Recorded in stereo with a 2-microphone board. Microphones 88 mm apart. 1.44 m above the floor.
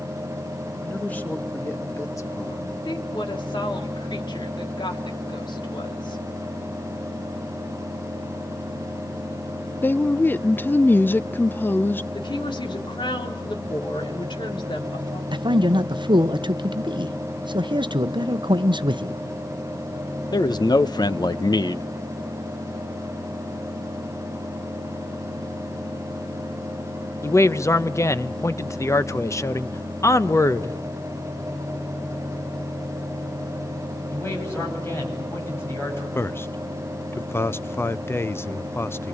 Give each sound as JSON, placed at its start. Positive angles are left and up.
{"t": 0.8, "sound": "a man speaking", "side_deg": 10, "distance_m": 2.5}
{"t": 2.9, "sound": "a woman speaking", "side_deg": 70, "distance_m": 3.5}
{"t": 9.8, "sound": "a woman speaking", "side_deg": 25, "distance_m": 0.5}
{"t": 12.1, "sound": "a woman speaking", "side_deg": 80, "distance_m": 4.0}
{"t": 15.3, "sound": "a man speaking", "side_deg": -70, "distance_m": 1.0}
{"t": 20.3, "sound": "a man speaking", "side_deg": 55, "distance_m": 0.9}
{"t": 27.2, "sound": "a man speaking", "side_deg": 35, "distance_m": 1.0}
{"t": 34.1, "sound": "a man speaking", "side_deg": 35, "distance_m": 9.0}
{"t": 36.1, "sound": "a man speaking", "side_deg": 30, "distance_m": 0.7}